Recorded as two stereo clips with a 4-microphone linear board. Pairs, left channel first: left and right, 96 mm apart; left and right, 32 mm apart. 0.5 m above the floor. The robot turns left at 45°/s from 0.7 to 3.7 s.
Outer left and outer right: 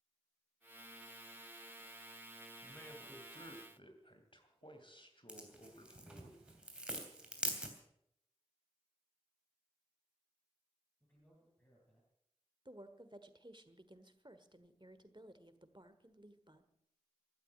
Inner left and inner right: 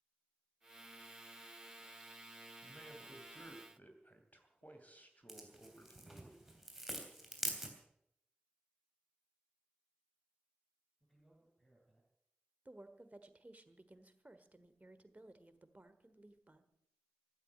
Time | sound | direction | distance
2.6 | a man speaking | 170° left | 3 m
5.3 | tearing paper | 10° right (ahead or behind) | 3 m
11.0 | a man speaking | 20° left (ahead or behind) | 9 m
12.7 | a woman speaking | 50° right (ahead or behind) | 1.4 m